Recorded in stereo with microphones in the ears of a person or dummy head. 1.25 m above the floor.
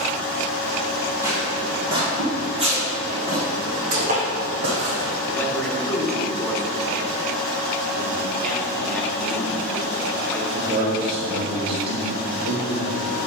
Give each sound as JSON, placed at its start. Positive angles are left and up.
{"t": 1.2, "sound": "footsteps", "side_deg": -25, "distance_m": 2.5}
{"t": 5.3, "sound": "a man speaking", "side_deg": 5, "distance_m": 2.0}
{"t": 10.5, "sound": "a man speaking", "side_deg": -30, "distance_m": 2.0}